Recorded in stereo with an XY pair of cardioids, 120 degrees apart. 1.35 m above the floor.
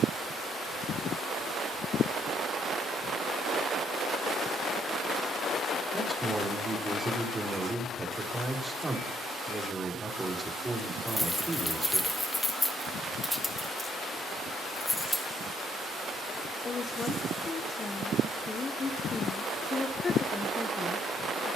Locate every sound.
5.9 s a man speaking: 20° right, 3 m
11.1 s keys jangling: 5° left, 1.0 m
16.6 s a woman speaking: 25° left, 0.8 m